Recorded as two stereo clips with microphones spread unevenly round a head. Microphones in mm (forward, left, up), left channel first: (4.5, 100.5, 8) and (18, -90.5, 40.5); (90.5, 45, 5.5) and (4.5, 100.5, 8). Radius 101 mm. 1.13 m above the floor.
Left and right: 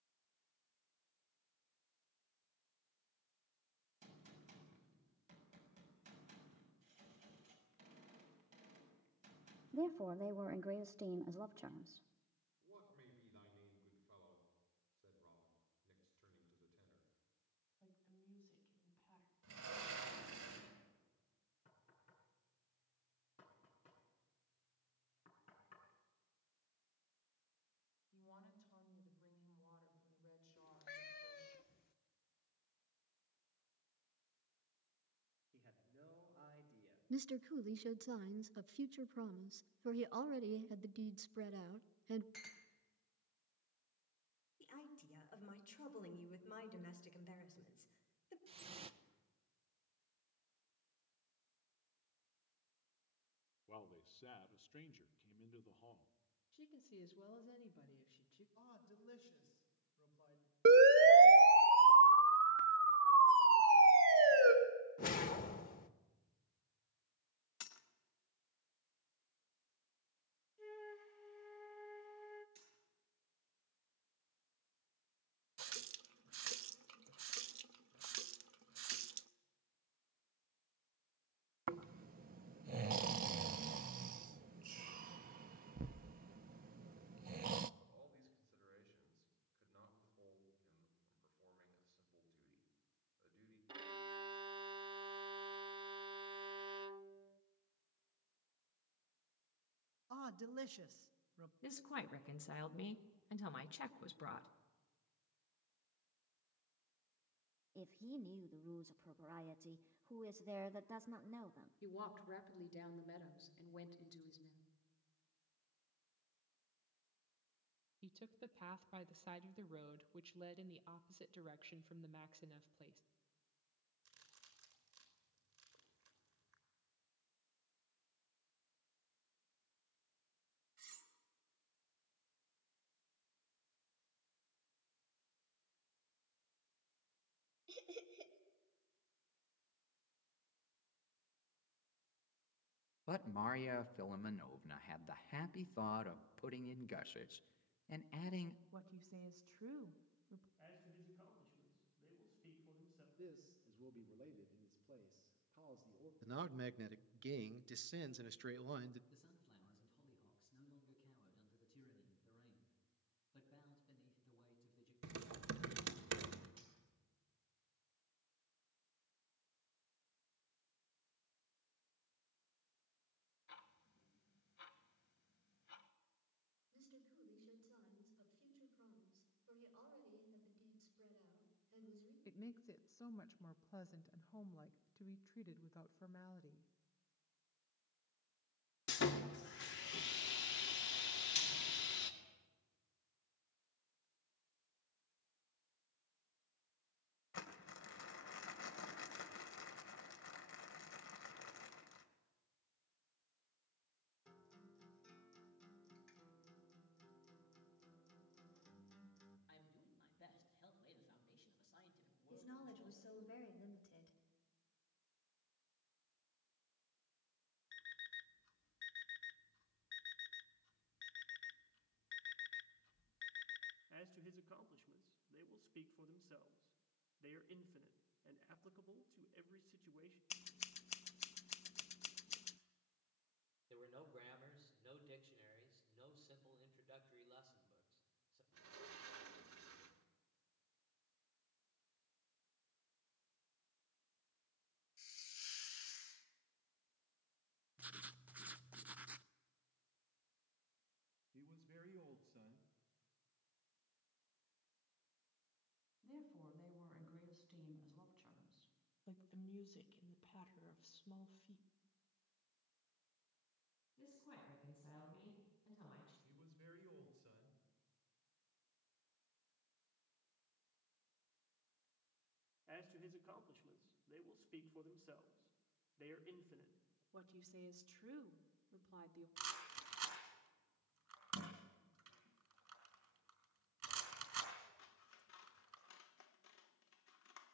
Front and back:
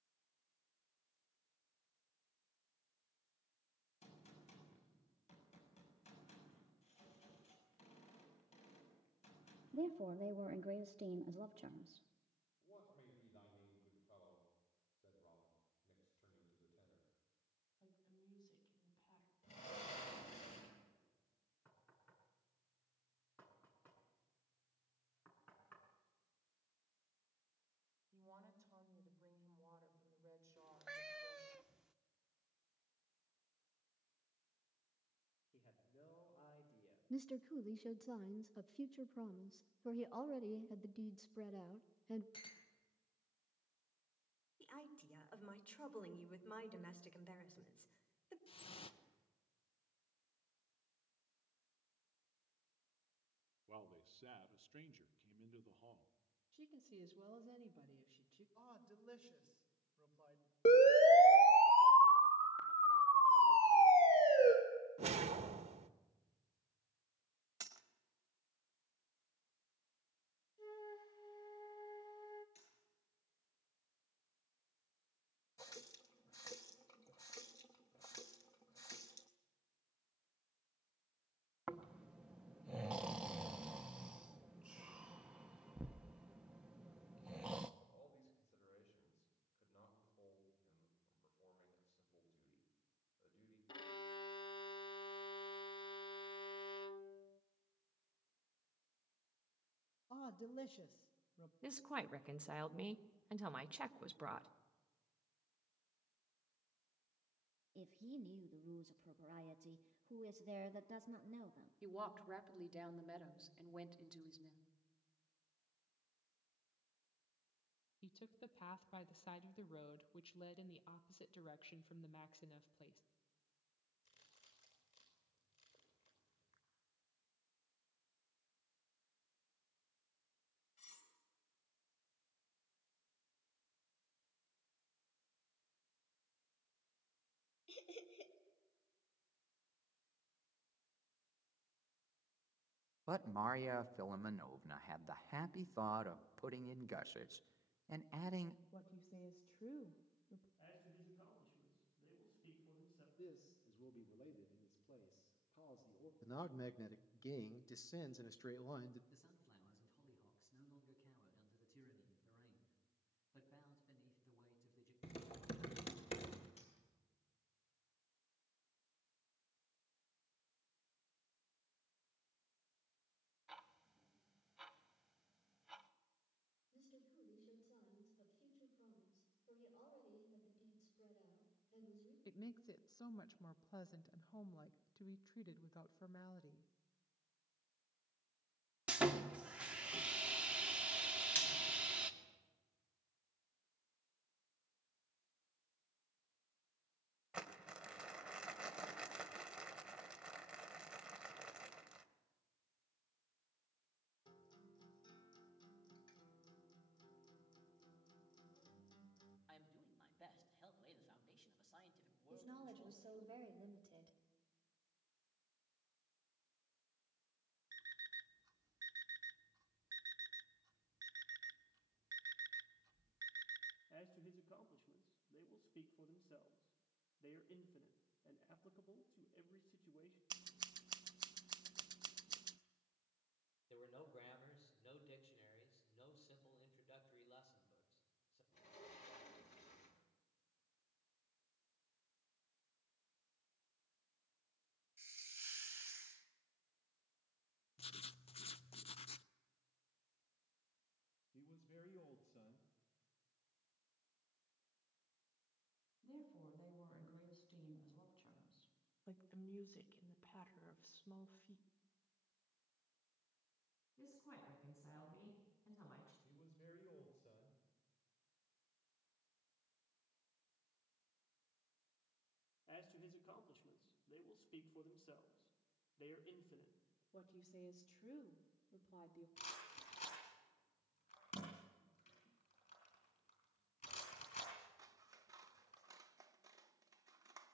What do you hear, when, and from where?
4.0 s a gunshot: 30° right, 7 m
9.7 s a woman speaking: 165° right, 0.6 m
12.6 s a man speaking: 60° right, 4.5 m
17.8 s a woman speaking: 15° left, 9 m
19.4 s a sliding door: 65° right, 7.5 m
21.6 s knocking: 40° left, 8.5 m
28.1 s a woman speaking: 85° left, 4 m
30.6 s a cat meowing: 70° left, 0.8 m
35.5 s a man speaking: 50° right, 3 m
37.1 s a woman speaking: 120° right, 0.6 m
42.3 s a clink: straight ahead, 4 m
44.6 s a woman speaking: 45° left, 3.5 m
48.5 s dripping: 20° right, 1.2 m
53.7 s a man speaking: 145° left, 1.0 m
56.5 s a woman speaking: 120° left, 1.6 m
58.5 s a man speaking: 65° left, 6 m
60.6 s a siren: 50° right, 2.5 m; by 64.5 s 70° right, 4.5 m
65.0 s a whoosh: 140° left, 1.2 m
67.6 s a dropped coin: 100° left, 1.6 m
70.6 s a flute: 10° left, 1.9 m
72.5 s a dropped coin: 25° right, 9 m
75.6 s a running tap: 110° right, 0.7 m
81.7 s snoring: 130° right, 0.6 m
87.8 s a man speaking: 50° right, 5.5 m
93.7 s a violin: 15° right, 0.9 m
100.1 s a man speaking: 80° right, 1.0 m
101.6 s a woman speaking: 70° left, 1.1 m
107.8 s a woman speaking: 165° right, 0.6 m
111.8 s a woman speaking: 65° left, 3 m
118.0 s a woman speaking: 20° right, 1.1 m
124.0 s a crack: 70° right, 5 m
130.8 s cutlery clinking: 45° right, 3.5 m
137.7 s laughter: 15° right, 2.0 m
143.1 s a man speaking: 95° left, 1.0 m
148.7 s a woman speaking: 90° right, 0.9 m
150.6 s a man speaking: straight ahead, 7.5 m
153.2 s a man speaking: 35° right, 2.5 m
156.2 s a man speaking: 85° right, 0.7 m
159.1 s a man speaking: 30° left, 8 m
165.0 s typing on a keyboard: 85° right, 1.9 m
166.6 s a dropped coin: 20° right, 5 m
173.5 s ticking: 60° left, 1.4 m
176.7 s a woman speaking: 65° right, 7 m
182.2 s a woman speaking: 20° left, 0.8 m
188.9 s sawing: 70° left, 3 m
191.3 s frying: 35° left, 9 m
197.3 s crumpling: 65° left, 2.5 m
204.2 s a guitar: 10° left, 2.5 m
209.5 s a man speaking: 55° left, 7 m
212.3 s a woman speaking: 110° left, 3 m
217.7 s an alarm clock: 105° left, 0.9 m
223.9 s a man speaking: 85° right, 1.4 m
230.3 s scissors: 150° left, 0.5 m
233.7 s a man speaking: 20° right, 4.5 m
238.5 s a sliding door: 75° right, 1.7 m
245.0 s a hiss: 80° left, 4 m
247.8 s writing: 5° right, 0.5 m
251.3 s a man speaking: 45° right, 1.9 m
256.0 s a woman speaking: straight ahead, 7.5 m
259.1 s a woman speaking: 40° left, 1.6 m
264.0 s a woman speaking: 30° left, 10 m
266.2 s a man speaking: 75° right, 4 m
272.7 s a man speaking: 5° right, 3.5 m
277.1 s a woman speaking: 70° right, 2.5 m
279.4 s a rattle: 85° right, 4.5 m
284.8 s scissors: 90° left, 1.0 m